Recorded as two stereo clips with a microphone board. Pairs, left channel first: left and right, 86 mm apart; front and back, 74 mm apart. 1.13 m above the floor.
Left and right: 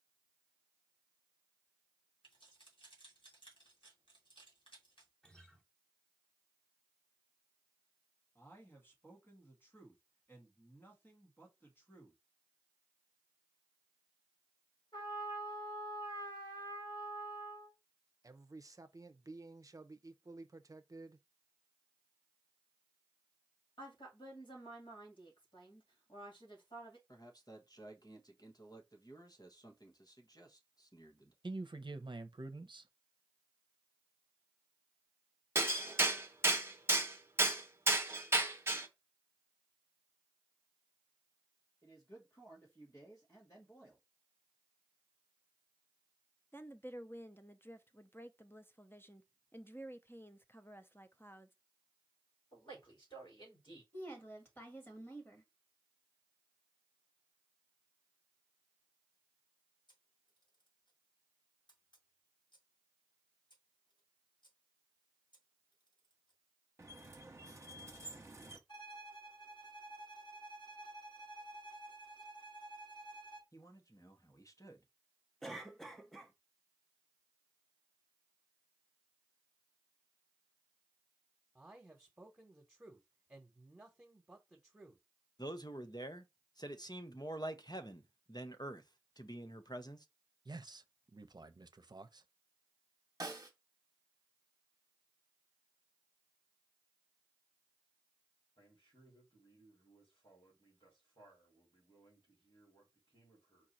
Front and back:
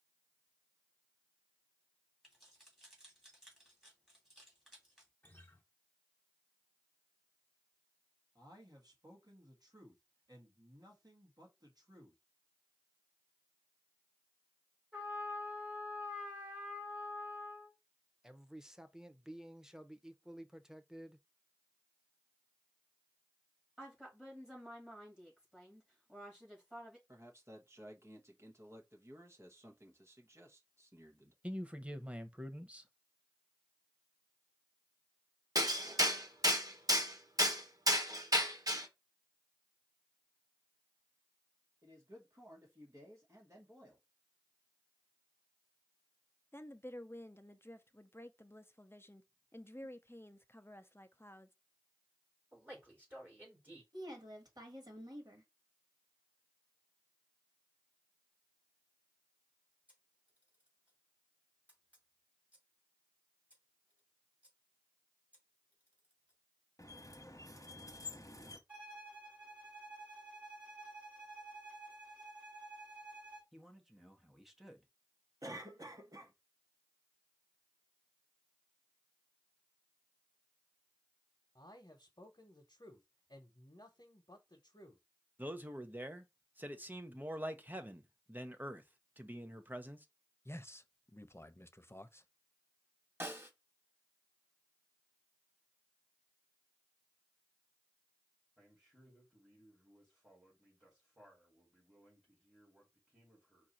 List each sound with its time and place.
2.2 s keys jangling: 95° left, 2.5 m
5.2 s a guitar: 20° left, 1.0 m
8.3 s a man speaking: 155° left, 1.8 m
14.9 s a trumpet: 105° left, 3 m
18.2 s a man speaking: 100° right, 0.6 m
23.8 s a woman speaking: 100° left, 2.5 m
27.1 s a man speaking: 130° left, 1.0 m
31.4 s a man speaking: 105° right, 0.7 m
35.5 s hammering: 150° right, 0.9 m
41.8 s a man speaking: 135° left, 1.6 m
46.5 s a woman speaking: 40° left, 0.5 m
52.5 s a man speaking: 115° left, 3.5 m
53.9 s a woman speaking: 150° left, 1.7 m
59.9 s a camera shutter: 110° left, 2.5 m
66.8 s a squeak: 35° right, 0.7 m
68.7 s a violin: 110° left, 3 m
73.5 s a man speaking: 95° left, 0.9 m
75.4 s a cough: 175° left, 0.9 m
81.5 s a man speaking: 15° right, 0.8 m
85.4 s a man speaking: 120° left, 0.6 m
90.5 s a man speaking: 55° right, 0.5 m
93.2 s a snare drum: 125° right, 1.1 m
98.6 s a man speaking: 105° left, 3 m